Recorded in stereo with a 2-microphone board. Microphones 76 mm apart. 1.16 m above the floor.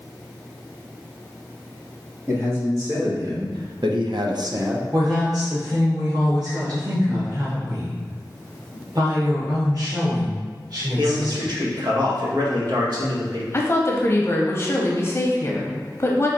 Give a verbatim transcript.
It has been said of him that he had a sad... Well, that's the thing we've always got to think of, haven't we? By your own showing, she makes this retreat cut off. It readily darts into the paper. I thought the pretty bird would surely be safe here. But what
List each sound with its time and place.
2.3 s a man speaking: 45° right (ahead or behind), 2.0 m; by 4.8 s 30° right (ahead or behind), 0.7 m
4.9 s a woman speaking: 55° right (ahead or behind), 1.4 m
11.0 s a man speaking: 60° right (ahead or behind), 1.3 m
13.5 s a woman speaking: 35° left (ahead or behind), 0.8 m